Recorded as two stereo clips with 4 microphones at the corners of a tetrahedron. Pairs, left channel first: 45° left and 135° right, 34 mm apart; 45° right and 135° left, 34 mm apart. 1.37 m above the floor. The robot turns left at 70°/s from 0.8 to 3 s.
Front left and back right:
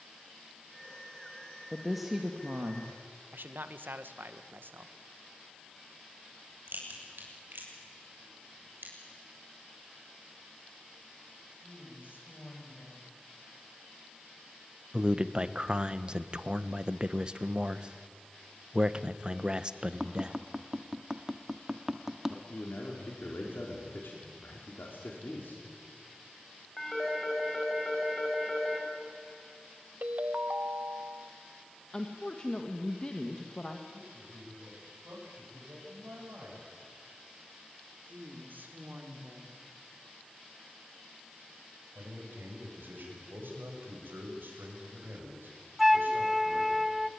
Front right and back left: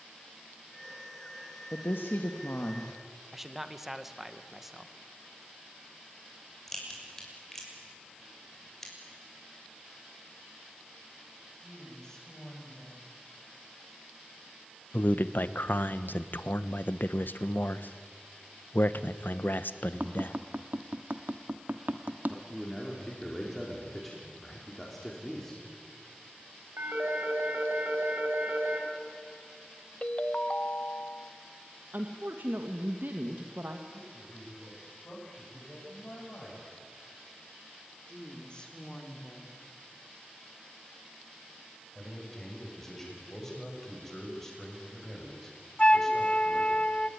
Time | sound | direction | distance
1.7 | a woman speaking | 30° right | 1.8 m
3.3 | a man speaking | 140° right | 1.6 m
6.7 | a crack | 120° right | 6.5 m
11.6 | a woman speaking | 25° left | 6.5 m
14.9 | a man speaking | 70° right | 1.1 m
20.0 | tapping | 155° left | 1.3 m
22.3 | a man speaking | 40° left | 4.5 m
26.8 | a phone ringing | 125° left | 6 m
30.0 | a ringtone | 95° right | 0.8 m
31.9 | a woman speaking | 110° left | 1.7 m
33.9 | a man speaking | 110° right | 8.5 m
38.1 | a woman speaking | 110° right | 4 m
42.0 | a man speaking | 125° right | 7.5 m
45.8 | a flute | 60° right | 0.9 m